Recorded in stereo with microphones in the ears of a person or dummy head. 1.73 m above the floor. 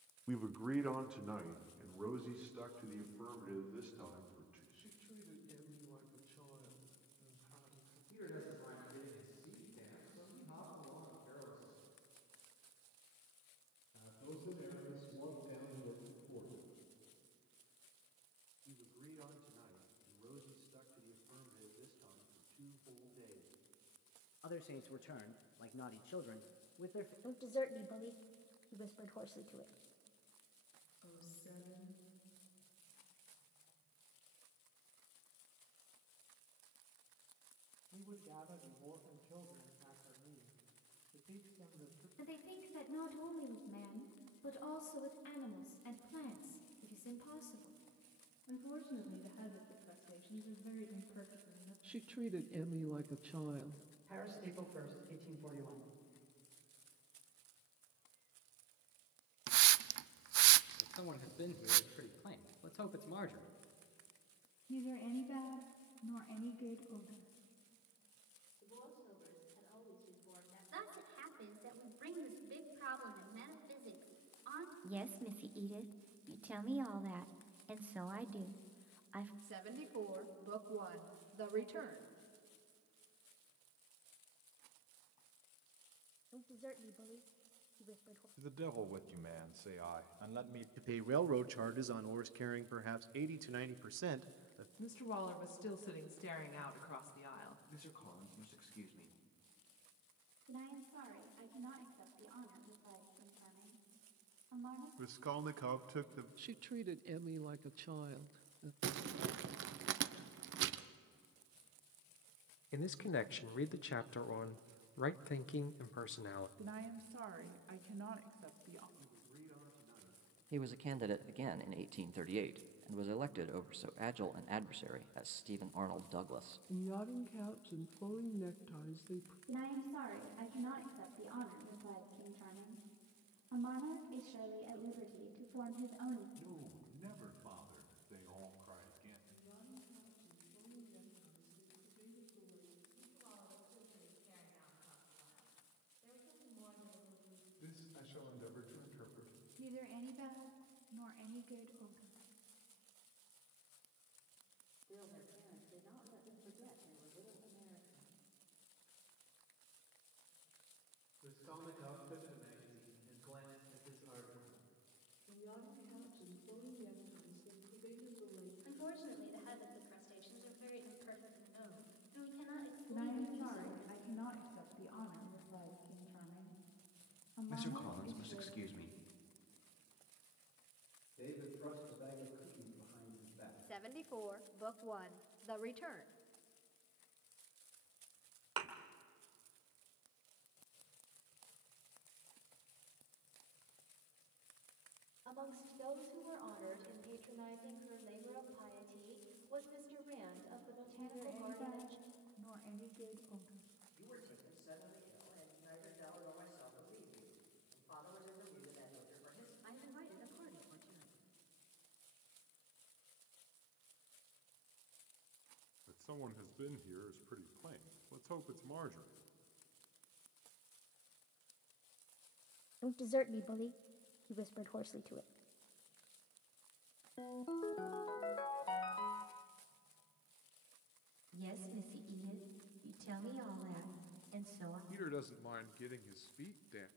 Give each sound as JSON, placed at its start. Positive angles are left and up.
{"t": 0.3, "sound": "a man speaking", "side_deg": 0, "distance_m": 0.7}
{"t": 4.7, "sound": "a woman speaking", "side_deg": 15, "distance_m": 6.0}
{"t": 8.1, "sound": "a man speaking", "side_deg": 55, "distance_m": 6.5}
{"t": 13.9, "sound": "a man speaking", "side_deg": 80, "distance_m": 6.5}
{"t": 18.6, "sound": "a man speaking", "side_deg": -30, "distance_m": 5.0}
{"t": 24.4, "sound": "a man speaking", "side_deg": 55, "distance_m": 0.8}
{"t": 27.2, "sound": "a woman speaking", "side_deg": 20, "distance_m": 1.4}
{"t": 31.0, "sound": "a woman speaking", "side_deg": 85, "distance_m": 8.5}
{"t": 37.9, "sound": "a man speaking", "side_deg": -25, "distance_m": 2.0}
{"t": 42.2, "sound": "a woman speaking", "side_deg": 55, "distance_m": 3.0}
{"t": 48.5, "sound": "a woman speaking", "side_deg": 45, "distance_m": 2.5}
{"t": 51.8, "sound": "a woman speaking", "side_deg": -10, "distance_m": 0.8}
{"t": 54.1, "sound": "a man speaking", "side_deg": 0, "distance_m": 8.0}
{"t": 59.5, "sound": "a hiss", "side_deg": -80, "distance_m": 0.5}
{"t": 60.8, "sound": "a man speaking", "side_deg": 55, "distance_m": 1.6}
{"t": 64.7, "sound": "a woman speaking", "side_deg": 35, "distance_m": 2.0}
{"t": 68.6, "sound": "a woman speaking", "side_deg": 40, "distance_m": 6.5}
{"t": 70.7, "sound": "a woman speaking", "side_deg": -65, "distance_m": 4.0}
{"t": 74.8, "sound": "a woman speaking", "side_deg": -10, "distance_m": 1.3}
{"t": 79.4, "sound": "a woman speaking", "side_deg": -65, "distance_m": 3.0}
{"t": 86.3, "sound": "a woman speaking", "side_deg": 0, "distance_m": 0.7}
{"t": 88.4, "sound": "a man speaking", "side_deg": -55, "distance_m": 1.1}
{"t": 90.8, "sound": "a man speaking", "side_deg": -65, "distance_m": 0.8}
{"t": 94.8, "sound": "a woman speaking", "side_deg": 55, "distance_m": 2.0}
{"t": 97.7, "sound": "a man speaking", "side_deg": 35, "distance_m": 2.0}
{"t": 100.5, "sound": "a woman speaking", "side_deg": -80, "distance_m": 4.0}
{"t": 105.0, "sound": "a man speaking", "side_deg": -65, "distance_m": 1.2}
{"t": 106.4, "sound": "a woman speaking", "side_deg": -45, "distance_m": 0.6}
{"t": 108.8, "sound": "crumpling", "side_deg": -60, "distance_m": 1.1}
{"t": 112.7, "sound": "a man speaking", "side_deg": 60, "distance_m": 0.8}
{"t": 116.6, "sound": "a woman speaking", "side_deg": -65, "distance_m": 2.0}
{"t": 119.0, "sound": "a man speaking", "side_deg": -45, "distance_m": 4.5}
{"t": 120.5, "sound": "a man speaking", "side_deg": -35, "distance_m": 0.7}
{"t": 126.7, "sound": "a woman speaking", "side_deg": 10, "distance_m": 0.7}
{"t": 129.5, "sound": "a woman speaking", "side_deg": -90, "distance_m": 3.0}
{"t": 136.4, "sound": "a man speaking", "side_deg": -30, "distance_m": 3.5}
{"t": 139.3, "sound": "a woman speaking", "side_deg": 50, "distance_m": 7.0}
{"t": 142.9, "sound": "a woman speaking", "side_deg": 10, "distance_m": 9.5}
{"t": 147.6, "sound": "a man speaking", "side_deg": 80, "distance_m": 6.0}
{"t": 149.6, "sound": "a woman speaking", "side_deg": -60, "distance_m": 2.5}
{"t": 154.8, "sound": "a woman speaking", "side_deg": 0, "distance_m": 4.5}
{"t": 161.2, "sound": "a man speaking", "side_deg": -5, "distance_m": 5.5}
{"t": 165.3, "sound": "a woman speaking", "side_deg": 45, "distance_m": 7.0}
{"t": 168.6, "sound": "a woman speaking", "side_deg": 80, "distance_m": 6.0}
{"t": 172.9, "sound": "a woman speaking", "side_deg": 80, "distance_m": 3.0}
{"t": 177.5, "sound": "a man speaking", "side_deg": 60, "distance_m": 2.5}
{"t": 181.2, "sound": "a man speaking", "side_deg": 45, "distance_m": 8.5}
{"t": 183.6, "sound": "a woman speaking", "side_deg": 5, "distance_m": 0.9}
{"t": 188.6, "sound": "a thud", "side_deg": -30, "distance_m": 1.9}
{"t": 195.2, "sound": "a woman speaking", "side_deg": -35, "distance_m": 6.5}
{"t": 201.0, "sound": "a woman speaking", "side_deg": 10, "distance_m": 1.5}
{"t": 203.9, "sound": "a man speaking", "side_deg": 50, "distance_m": 8.0}
{"t": 209.6, "sound": "a woman speaking", "side_deg": -70, "distance_m": 6.0}
{"t": 215.9, "sound": "a man speaking", "side_deg": -60, "distance_m": 1.1}
{"t": 222.8, "sound": "a woman speaking", "side_deg": 20, "distance_m": 0.5}
{"t": 227.2, "sound": "a ringtone", "side_deg": 25, "distance_m": 0.6}
{"t": 231.3, "sound": "a woman speaking", "side_deg": -80, "distance_m": 5.5}
{"t": 234.9, "sound": "a man speaking", "side_deg": 45, "distance_m": 0.7}